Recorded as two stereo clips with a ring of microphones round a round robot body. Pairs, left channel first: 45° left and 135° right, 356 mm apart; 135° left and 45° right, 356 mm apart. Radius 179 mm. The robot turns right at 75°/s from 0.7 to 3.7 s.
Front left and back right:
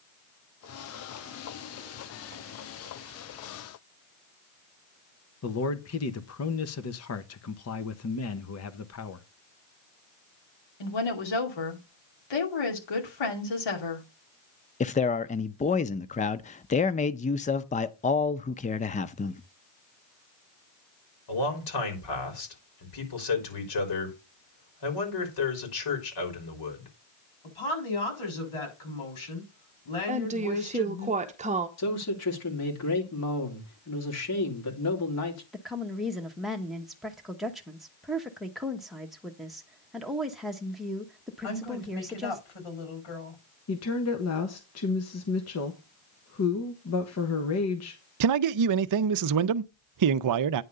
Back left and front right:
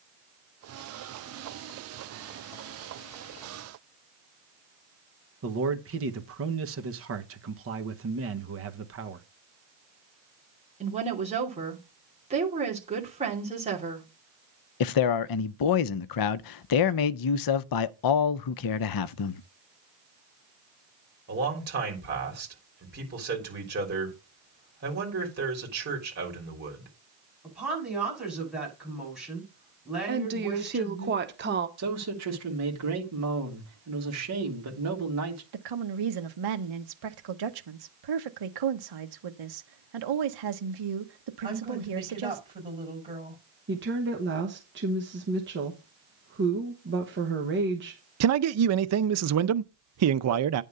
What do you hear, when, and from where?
5.4 s a man speaking: 5° left, 1.0 m
10.8 s a woman speaking: 30° left, 2.5 m
14.8 s a man speaking: 115° left, 0.5 m
21.3 s a man speaking: 20° left, 3.5 m
27.4 s a woman speaking: 45° left, 6.5 m
30.1 s a woman speaking: 80° right, 0.9 m
31.8 s a man speaking: straight ahead, 2.5 m
35.5 s a woman speaking: 45° right, 1.0 m
41.4 s a woman speaking: 35° left, 5.5 m
43.7 s a woman speaking: 10° left, 1.1 m
48.2 s a man speaking: 95° right, 0.5 m